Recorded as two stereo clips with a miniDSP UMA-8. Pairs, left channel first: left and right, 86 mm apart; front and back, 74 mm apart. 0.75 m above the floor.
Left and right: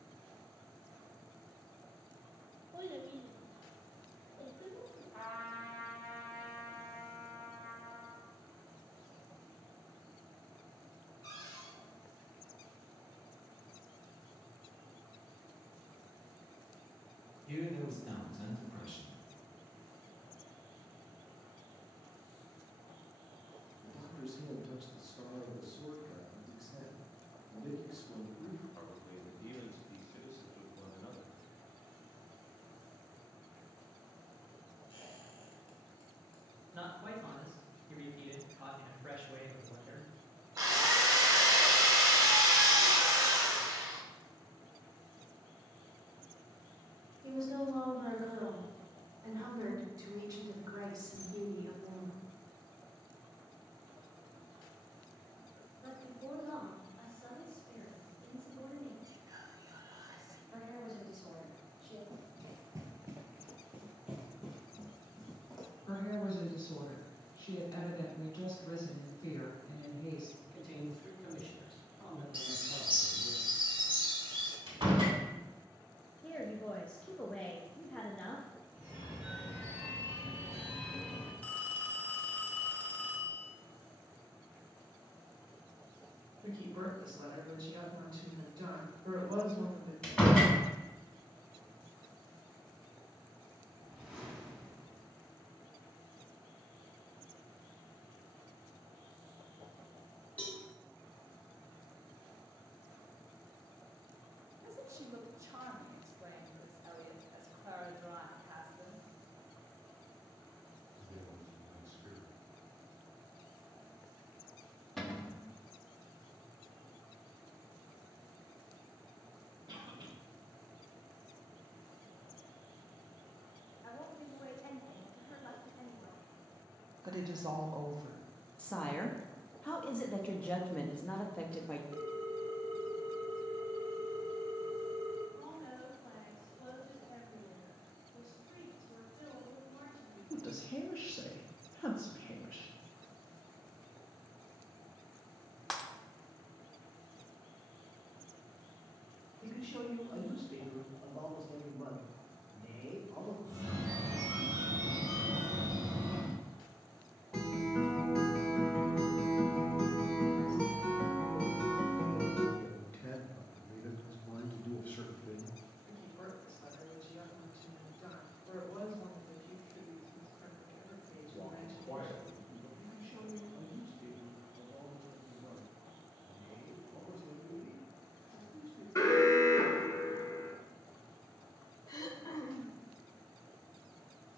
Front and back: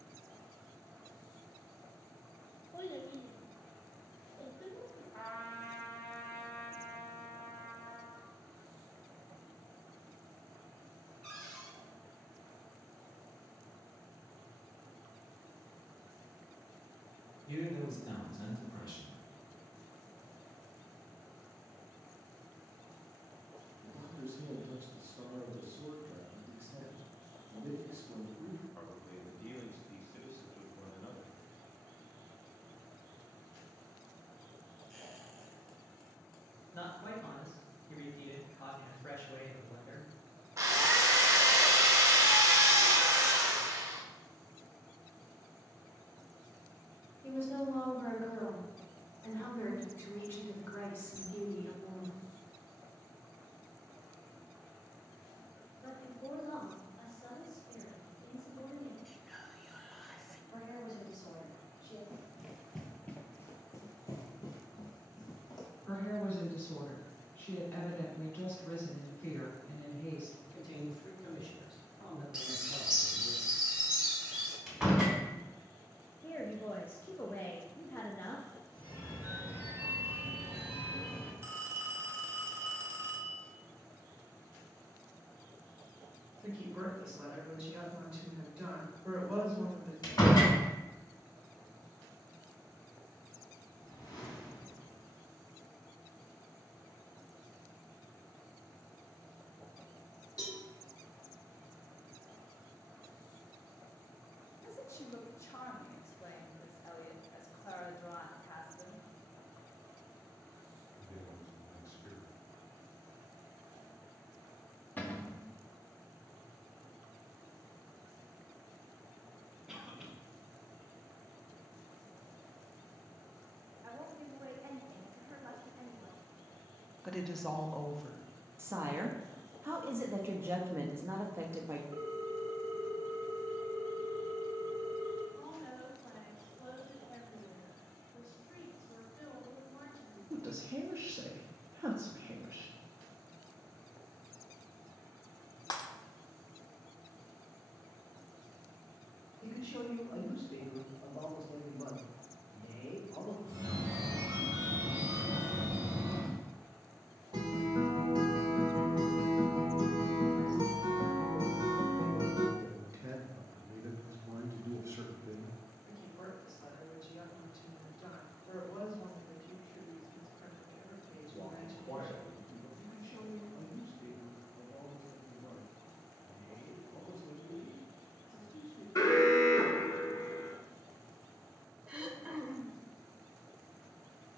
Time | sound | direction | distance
2.7 | a child speaking | 50° right | 0.7 m
5.1 | a trumpet | 5° right | 1.6 m
11.2 | a cupboard door | 70° left | 1.3 m
17.5 | a man speaking | 5° left | 2.5 m
23.8 | a man speaking | 170° right | 1.0 m
28.8 | a man speaking | 45° left | 0.9 m
34.9 | a squeak | 80° left | 0.8 m
36.7 | a man speaking | 30° right | 1.1 m
40.6 | a drill | 135° right | 0.8 m
47.2 | a woman speaking | 50° right | 1.7 m
51.1 | a camera shutter | 110° right | 1.2 m
55.8 | a woman speaking | 15° left | 2 m
59.0 | whispering | 90° right | 0.5 m
60.5 | a woman speaking | 5° right | 2 m
62.1 | running footsteps | 115° right | 1.0 m
65.9 | a woman speaking | 55° left | 2.5 m
70.5 | a man speaking | 5° left | 2.5 m
72.3 | a bird | 100° right | 0.9 m
74.7 | a door slam | 95° right | 1.9 m
76.2 | a woman speaking | 30° left | 0.6 m
78.7 | a phone ringing | 15° right | 1.5 m
81.4 | a phone ringing | 155° left | 0.5 m
86.4 | a woman speaking | 100° right | 1.7 m
90.0 | a door slam | 10° left | 2 m
93.7 | a whoosh | 10° right | 2.5 m
100.4 | a cowbell | 20° left | 1.3 m
104.6 | a woman speaking | 40° right | 0.8 m
111.0 | a man speaking | 35° right | 1.6 m
115.0 | a cupboard door | 5° left | 0.7 m
119.7 | a cough | 95° right | 1.2 m
123.8 | a woman speaking | 140° left | 0.9 m
127.0 | a woman speaking | 85° right | 0.7 m
128.6 | a woman speaking | 155° left | 0.5 m
131.9 | a ringtone | 135° right | 1.1 m
135.3 | a woman speaking | 45° left | 2 m
140.3 | a woman speaking | 150° left | 0.5 m
145.7 | breaking glass | 5° left | 0.5 m
149.4 | a man speaking | straight ahead | 2 m
153.4 | a phone ringing | 135° right | 1.4 m
157.3 | a guitar | 175° left | 0.9 m
162.6 | a man speaking | 155° left | 0.8 m
165.8 | a woman speaking | 20° left | 1.6 m
171.3 | a man speaking | 20° left | 1.8 m
172.8 | a man speaking | 25° right | 0.7 m
178.9 | an alarm | 35° left | 0.6 m
181.9 | throat clearing | 110° left | 0.6 m